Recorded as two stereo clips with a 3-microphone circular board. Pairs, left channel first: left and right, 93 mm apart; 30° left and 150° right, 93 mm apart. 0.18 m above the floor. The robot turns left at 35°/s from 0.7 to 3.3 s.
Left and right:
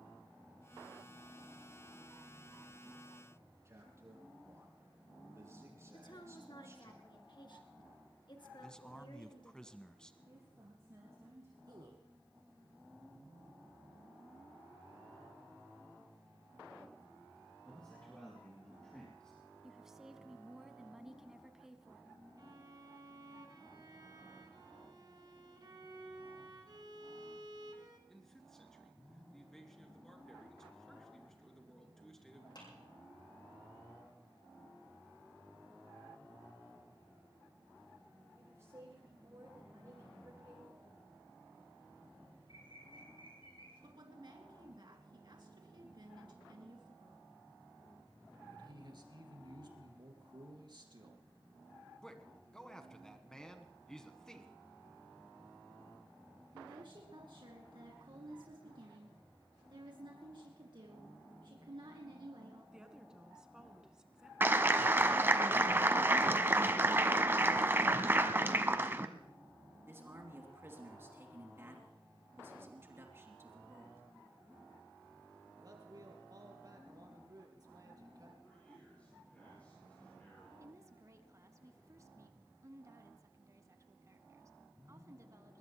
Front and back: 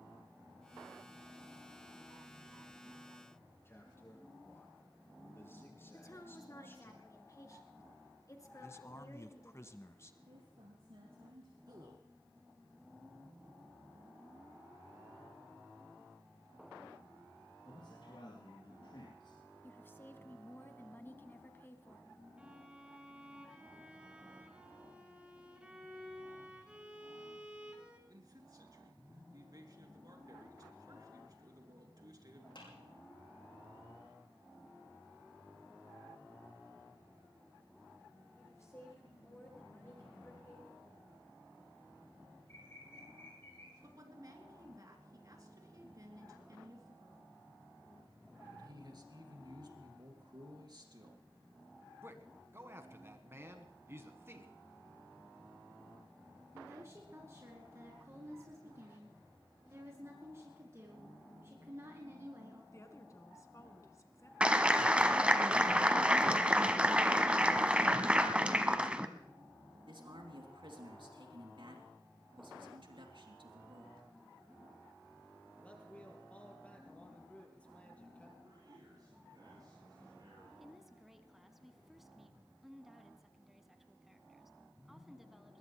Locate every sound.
3.6 s a man speaking: 30° right, 4.5 m
5.9 s a woman speaking: 75° left, 2 m
8.6 s a man speaking: 20° left, 1.1 m
10.3 s a woman speaking: 145° right, 4 m
11.7 s a man speaking: 120° right, 2 m
17.6 s a man speaking: 10° left, 5 m
19.6 s a woman speaking: 10° right, 1.1 m
22.4 s a violin: 75° right, 2.5 m
28.1 s a man speaking: 175° left, 3 m
32.5 s a clap: 55° left, 6 m
38.4 s a woman speaking: 30° right, 8.5 m
42.5 s a bird: 95° left, 9.5 m
43.8 s a woman speaking: 110° right, 3 m
48.5 s a man speaking: 120° right, 3 m
52.0 s a man speaking: 170° left, 1.7 m
56.5 s a woman speaking: 100° right, 2.5 m
62.7 s a woman speaking: 10° right, 1.9 m
64.4 s a clap: 95° right, 1.0 m
69.9 s a man speaking: 150° right, 3.5 m
75.6 s a man speaking: 45° right, 4 m
78.4 s a man speaking: 165° left, 9 m
80.6 s a woman speaking: 65° right, 1.3 m